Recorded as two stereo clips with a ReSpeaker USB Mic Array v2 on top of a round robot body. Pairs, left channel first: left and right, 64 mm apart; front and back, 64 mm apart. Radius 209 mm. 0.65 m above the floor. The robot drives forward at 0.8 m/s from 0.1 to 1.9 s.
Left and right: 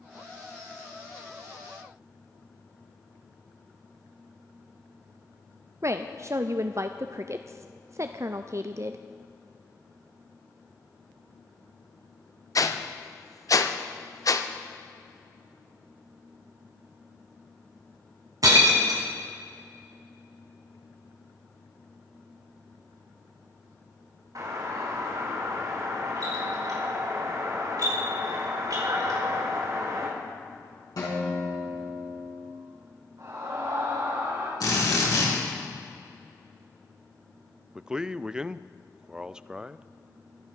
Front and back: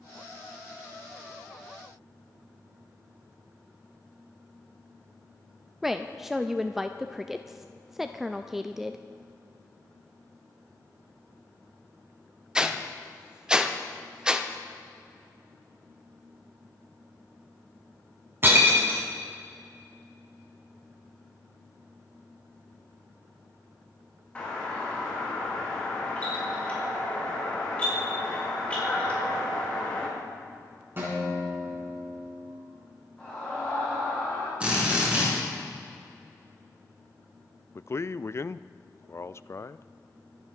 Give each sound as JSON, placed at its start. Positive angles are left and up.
{"t": 5.8, "sound": "a woman speaking", "azimuth_deg": -95, "distance_m": 0.8}
{"t": 12.6, "sound": "a whoosh", "azimuth_deg": 105, "distance_m": 1.1}
{"t": 18.4, "sound": "breaking glass", "azimuth_deg": -125, "distance_m": 1.9}
{"t": 24.4, "sound": "a doorbell", "azimuth_deg": -75, "distance_m": 5.0}
{"t": 31.0, "sound": "a guitar", "azimuth_deg": 120, "distance_m": 4.0}
{"t": 33.2, "sound": "a scream", "azimuth_deg": -75, "distance_m": 4.5}
{"t": 34.6, "sound": "a drill", "azimuth_deg": 105, "distance_m": 6.0}
{"t": 37.8, "sound": "a man speaking", "azimuth_deg": -15, "distance_m": 0.6}